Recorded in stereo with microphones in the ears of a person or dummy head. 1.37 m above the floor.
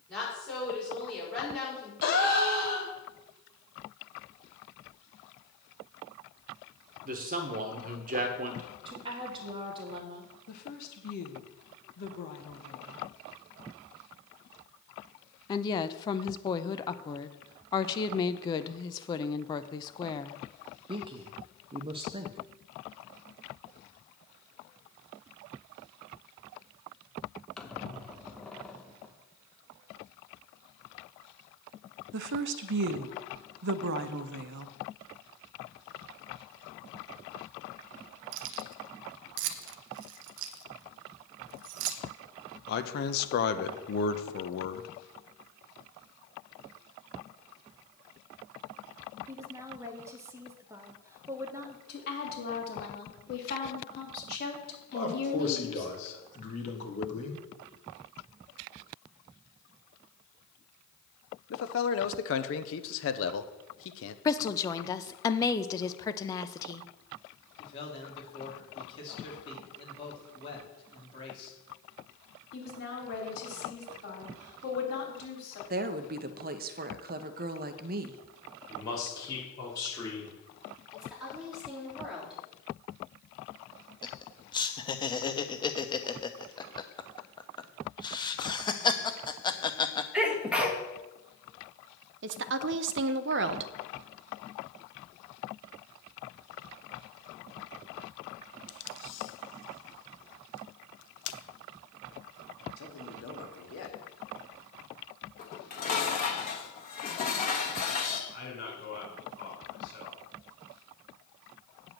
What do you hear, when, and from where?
0.1 s a woman speaking: 5° left (ahead or behind), 5 m
2.0 s a gasp: 55° left (ahead or behind), 1.6 m
7.0 s a man speaking: 45° right (ahead or behind), 1.0 m
8.8 s a woman speaking: 30° right (ahead or behind), 2 m
10.5 s a woman speaking: 50° left (ahead or behind), 0.9 m
15.5 s a woman speaking: 25° left (ahead or behind), 0.6 m
20.9 s a man speaking: 25° right (ahead or behind), 0.6 m
27.6 s a squeak: 5° left (ahead or behind), 0.8 m
32.1 s a woman speaking: 65° right (ahead or behind), 0.8 m
38.3 s keys jangling: 65° right (ahead or behind), 0.6 m
42.7 s a man speaking: 60° left (ahead or behind), 0.8 m
49.3 s a woman speaking: 15° right (ahead or behind), 1.1 m
51.9 s a woman speaking: 55° left (ahead or behind), 2.5 m
54.9 s a man speaking: 40° left (ahead or behind), 2 m
61.5 s a man speaking: 65° left (ahead or behind), 0.9 m
64.2 s a woman speaking: 20° left (ahead or behind), 0.5 m
67.6 s a man speaking: 30° left (ahead or behind), 2.5 m
72.5 s a woman speaking: 60° left (ahead or behind), 4 m
75.7 s a woman speaking: 45° right (ahead or behind), 0.6 m
78.7 s a man speaking: 20° left (ahead or behind), 4 m
80.9 s a woman speaking: 5° right (ahead or behind), 3.5 m
84.0 s laughter: 25° left (ahead or behind), 0.9 m
90.1 s a sneeze: 5° right (ahead or behind), 1.5 m
92.2 s a woman speaking: 60° right (ahead or behind), 0.5 m
98.7 s tape being pulled: 70° left (ahead or behind), 0.7 m
102.8 s a man speaking: 80° left, 2 m
105.4 s dishes clattering: 45° left (ahead or behind), 1.4 m
108.3 s a man speaking: 55° left (ahead or behind), 5 m